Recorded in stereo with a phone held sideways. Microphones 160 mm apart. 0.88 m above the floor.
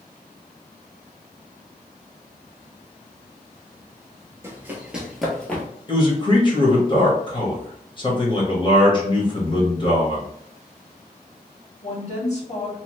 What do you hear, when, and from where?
4.4 s running footsteps: 15° right (ahead or behind), 0.9 m; by 5.6 s 10° left (ahead or behind), 1.0 m
5.9 s a man speaking: 30° left (ahead or behind), 1.1 m
11.8 s a woman speaking: 45° left (ahead or behind), 1.7 m